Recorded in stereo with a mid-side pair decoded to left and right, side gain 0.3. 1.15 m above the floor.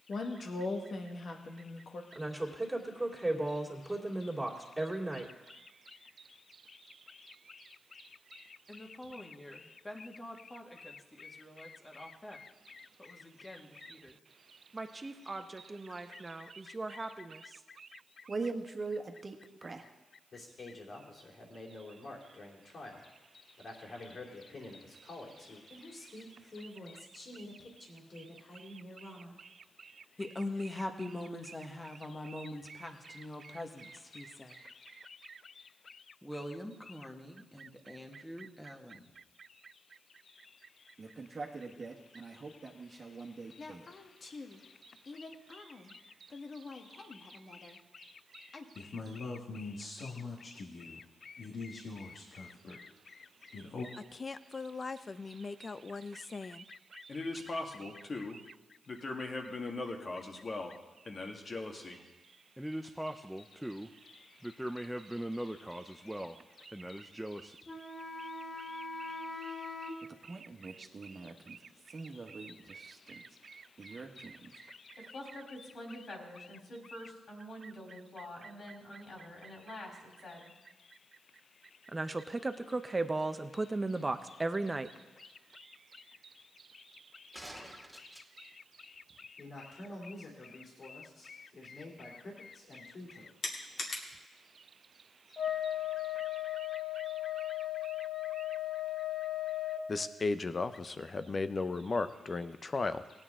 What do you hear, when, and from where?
0.1 s a woman speaking: 60° left, 1.6 m
2.1 s a woman speaking: 15° right, 2.5 m
8.7 s a woman speaking: 25° left, 1.9 m
14.7 s a woman speaking: 30° right, 1.1 m
18.3 s a woman speaking: 40° right, 1.5 m
20.3 s a man speaking: 60° left, 3 m
25.7 s a woman speaking: 50° left, 3 m
30.2 s a woman speaking: 30° left, 1.5 m
36.2 s a woman speaking: 5° left, 1.8 m
41.0 s a man speaking: 50° right, 1.4 m
43.6 s a woman speaking: 55° left, 1.6 m
48.8 s a man speaking: 70° left, 1.6 m
54.0 s a woman speaking: 40° left, 0.5 m
57.1 s a man speaking: 45° left, 1.8 m
62.6 s a man speaking: 5° right, 0.6 m
67.7 s a flute: 45° left, 2.5 m
70.0 s a man speaking: 50° right, 1.5 m
75.0 s a woman speaking: 65° left, 3.5 m
81.9 s a woman speaking: 25° right, 0.8 m
87.3 s a gunshot: 5° left, 2 m
89.4 s a man speaking: 60° left, 3 m
93.4 s crushing: 65° left, 2 m
95.4 s a flute: 50° left, 1.3 m
99.9 s a man speaking: 45° left, 0.7 m